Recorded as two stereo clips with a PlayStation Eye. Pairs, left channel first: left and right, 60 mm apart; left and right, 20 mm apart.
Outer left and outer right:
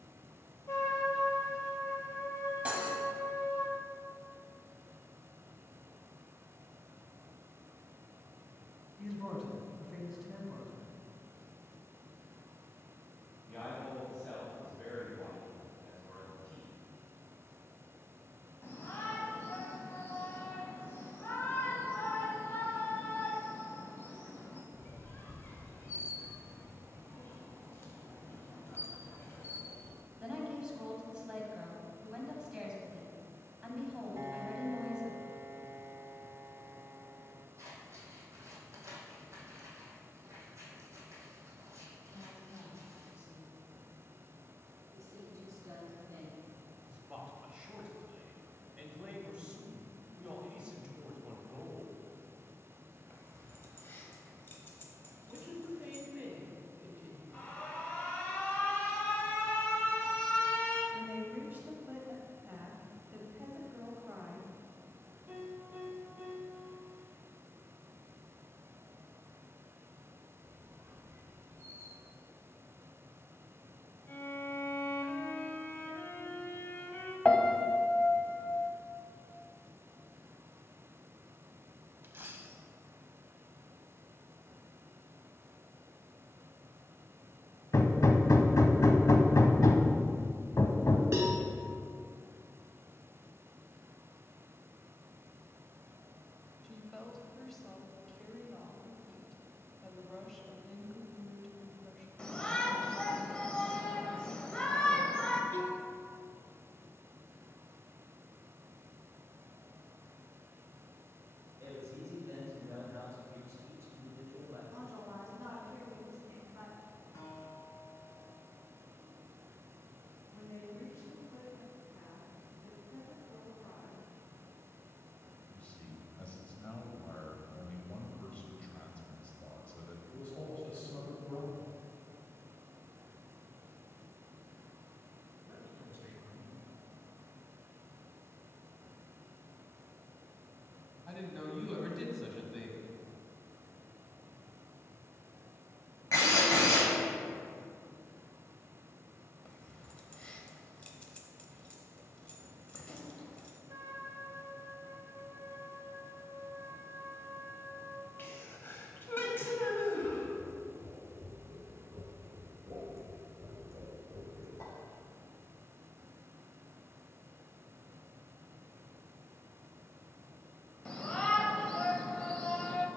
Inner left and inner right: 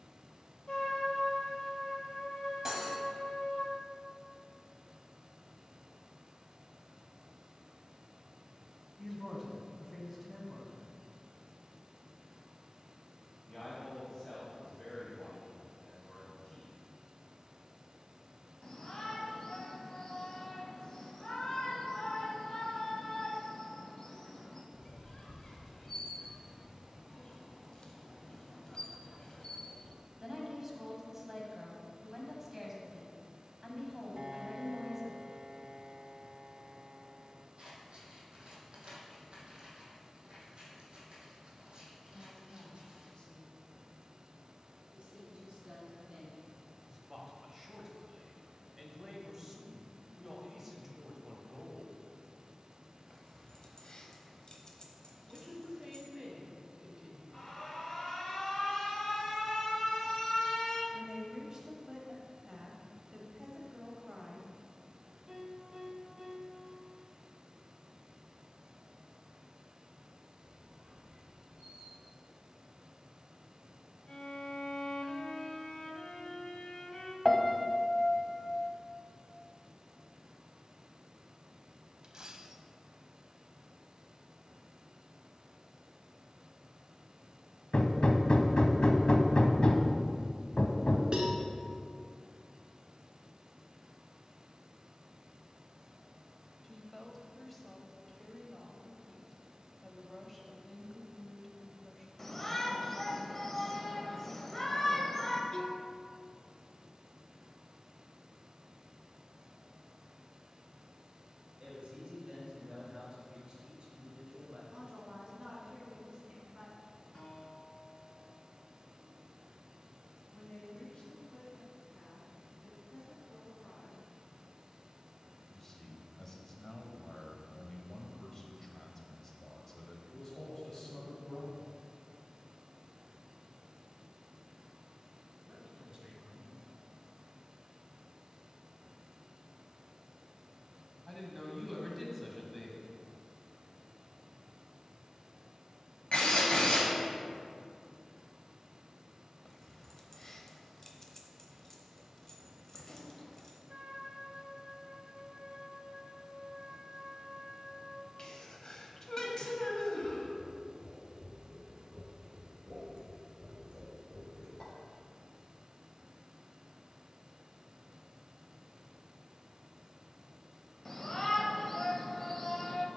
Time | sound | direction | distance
0.7 | a trumpet | 50° left (ahead or behind) | 2 m
2.6 | cutlery clinking | 25° right (ahead or behind) | 1.0 m
9.0 | a man speaking | 5° right (ahead or behind) | 1.9 m
13.5 | a man speaking | 10° left (ahead or behind) | 1.9 m
18.6 | a shout | 40° left (ahead or behind) | 1.8 m
24.7 | a squeak | 45° left (ahead or behind) | 1.1 m
30.2 | a woman speaking | 15° right (ahead or behind) | 1.6 m
34.2 | a piano | 60° right (ahead or behind) | 0.6 m
37.6 | scissors | 55° right (ahead or behind) | 2.0 m
42.1 | a woman speaking | 50° left (ahead or behind) | 1.8 m
44.9 | a woman speaking | 70° right (ahead or behind) | 3 m
46.9 | a man speaking | 20° right (ahead or behind) | 1.3 m
53.1 | keys jangling | 40° left (ahead or behind) | 1.0 m
55.3 | a woman speaking | 35° right (ahead or behind) | 1.9 m
57.3 | an alarm | 25° left (ahead or behind) | 1.9 m
60.9 | a woman speaking | 35° right (ahead or behind) | 1.2 m
65.3 | a piano | 35° right (ahead or behind) | 2.0 m
70.4 | a squeak | 55° right (ahead or behind) | 1.2 m
74.1 | a violin | 40° left (ahead or behind) | 0.9 m
77.2 | a piano | 25° left (ahead or behind) | 0.6 m
82.0 | a dropped coin | 40° right (ahead or behind) | 0.6 m
87.7 | hammering | 65° left (ahead or behind) | 0.7 m
91.1 | a cowbell | 55° right (ahead or behind) | 1.2 m
96.6 | a woman speaking | 5° left (ahead or behind) | 1.0 m
102.2 | a shout | 15° left (ahead or behind) | 0.9 m
105.5 | a violin | 35° left (ahead or behind) | 0.6 m
111.6 | a man speaking | 55° right (ahead or behind) | 3 m
114.7 | a woman speaking | 65° right (ahead or behind) | 3 m
117.1 | a guitar | 60° left (ahead or behind) | 1.8 m
120.3 | a woman speaking | 55° left (ahead or behind) | 2.5 m
125.5 | a man speaking | 25° left (ahead or behind) | 1.0 m
130.1 | a man speaking | 30° left (ahead or behind) | 1.6 m
135.4 | a man speaking | 40° right (ahead or behind) | 1.7 m
141.1 | a man speaking | centre (ahead or behind) | 1.5 m
146.1 | a drill | 70° left (ahead or behind) | 2.5 m
149.4 | keys jangling | 20° left (ahead or behind) | 0.8 m
153.7 | a trumpet | 80° right | 1.1 m
158.2 | a sneeze | 40° left (ahead or behind) | 1.2 m
159.9 | scissors | 65° right (ahead or behind) | 1.5 m
164.6 | a clink | 60° left (ahead or behind) | 3 m
170.8 | a shout | 15° left (ahead or behind) | 1.0 m